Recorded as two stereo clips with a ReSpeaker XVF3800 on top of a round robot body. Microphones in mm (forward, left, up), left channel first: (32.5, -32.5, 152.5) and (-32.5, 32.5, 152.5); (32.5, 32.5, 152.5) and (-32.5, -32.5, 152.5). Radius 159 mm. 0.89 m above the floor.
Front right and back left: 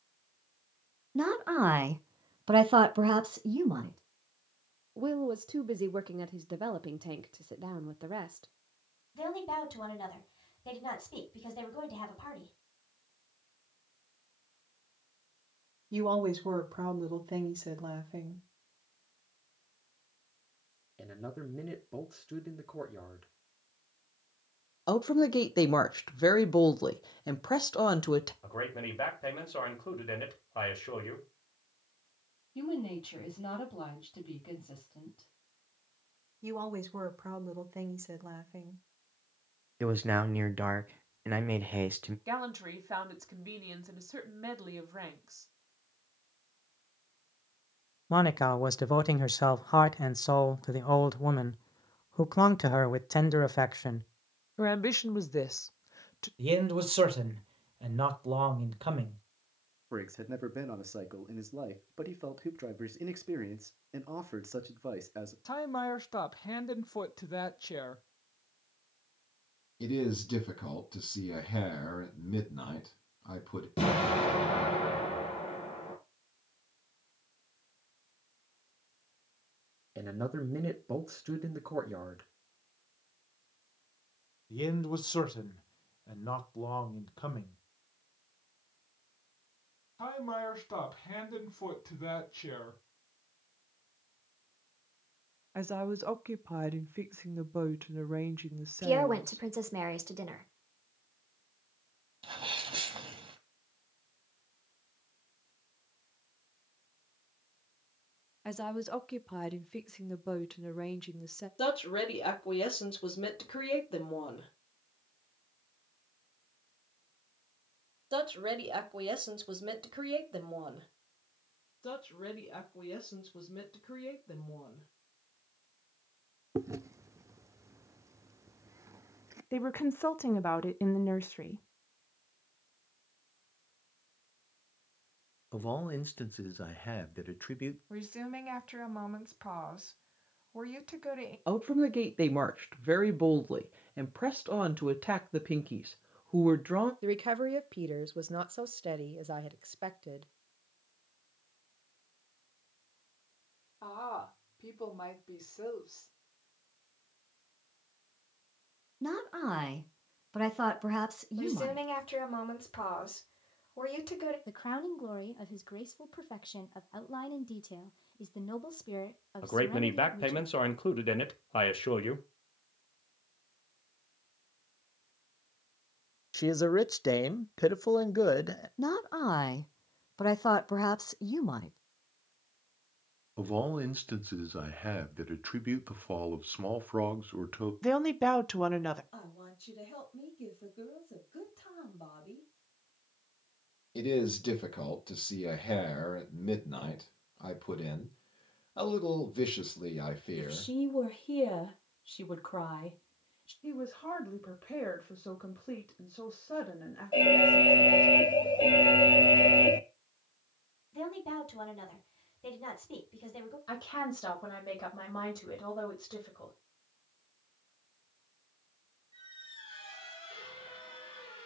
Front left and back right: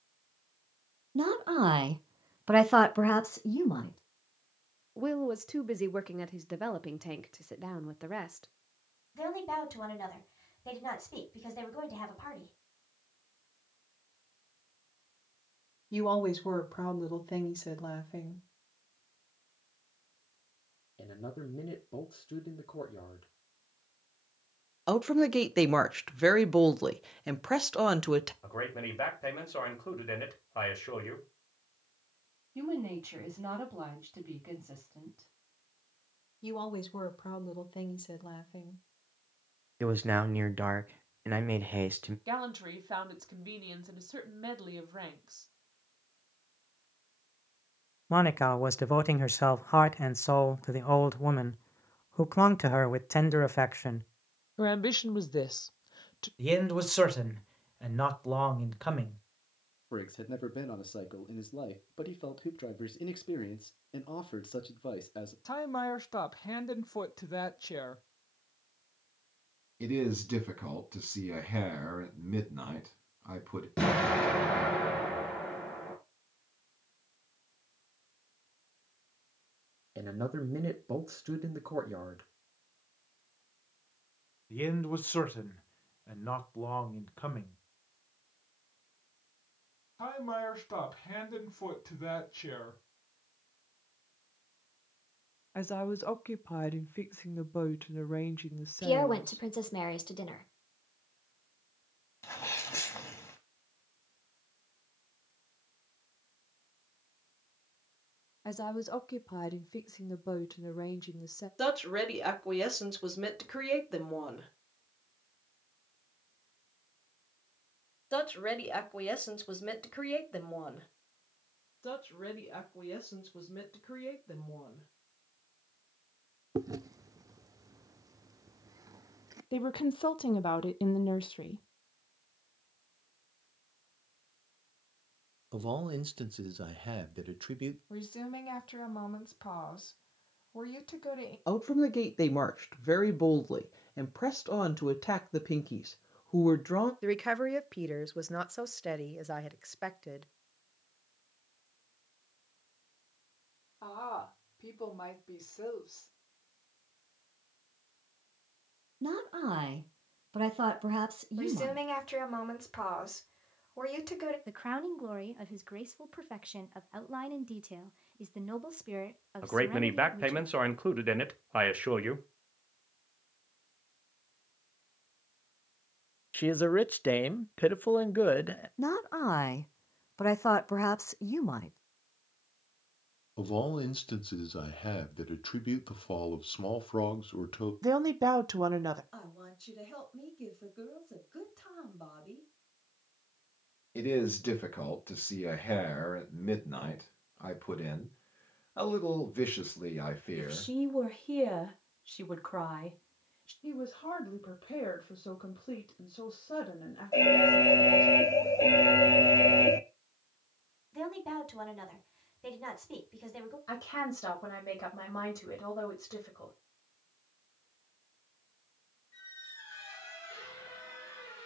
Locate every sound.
1.1 s a woman speaking: 145° right, 1.1 m; by 4.0 s 90° left, 1.2 m
5.0 s a woman speaking: 140° left, 0.7 m
9.2 s a woman speaking: 10° right, 5 m
15.9 s a woman speaking: 110° left, 1.5 m
21.0 s a man speaking: 40° left, 1.4 m
24.9 s a woman speaking: 50° right, 0.9 m
28.4 s a man speaking: 10° right, 3.5 m
32.5 s a woman speaking: 65° right, 2.0 m
36.4 s a woman speaking: 75° left, 1.3 m
39.8 s a man speaking: straight behind, 0.8 m
42.3 s a woman speaking: 175° right, 1.7 m
48.1 s a man speaking: 10° right, 0.6 m
54.6 s a woman speaking: 10° left, 0.5 m
56.4 s a man speaking: 140° left, 1.3 m
59.9 s a man speaking: 75° left, 1.1 m
65.5 s a man speaking: straight ahead, 0.7 m
69.8 s a man speaking: 60° right, 2.5 m
73.8 s an explosion: 35° right, 2.5 m
80.0 s a man speaking: straight behind, 1.3 m
84.5 s a man speaking: 20° right, 1.3 m
90.0 s a man speaking: straight ahead, 3 m
95.5 s a woman speaking: 95° left, 0.9 m
98.8 s a woman speaking: 75° left, 1.3 m
102.2 s a sneeze: 110° left, 1.9 m
108.5 s a woman speaking: 40° left, 0.9 m
111.6 s a woman speaking: 45° right, 2.5 m
118.1 s a woman speaking: 120° left, 1.8 m
121.8 s a woman speaking: 20° right, 1.9 m
126.5 s chewing: 175° right, 0.6 m
129.5 s a woman speaking: 20° left, 0.7 m
135.5 s a man speaking: 115° right, 0.7 m
137.9 s a woman speaking: 60° left, 1.6 m
141.5 s a woman speaking: 70° left, 0.8 m
147.0 s a woman speaking: 140° left, 0.6 m
153.8 s a woman speaking: straight ahead, 2 m
159.0 s a woman speaking: 140° right, 1.1 m
161.4 s a woman speaking: 40° right, 3 m
164.5 s a woman speaking: 60° right, 1.2 m
169.4 s a man speaking: 60° right, 1.0 m
176.3 s a man speaking: 15° right, 0.5 m
178.8 s a woman speaking: 5° right, 0.5 m
183.4 s a man speaking: 65° left, 1.1 m
187.8 s a woman speaking: 125° right, 0.9 m
189.1 s a woman speaking: 40° right, 4.5 m
193.9 s a man speaking: 20° right, 1.9 m
200.4 s a woman speaking: 35° right, 2.5 m
203.6 s a woman speaking: 15° left, 2.0 m
207.1 s an alarm: 10° right, 0.7 m
210.9 s a woman speaking: 45° right, 3.5 m
213.7 s a woman speaking: 5° right, 3 m
219.1 s a squeak: 15° right, 3 m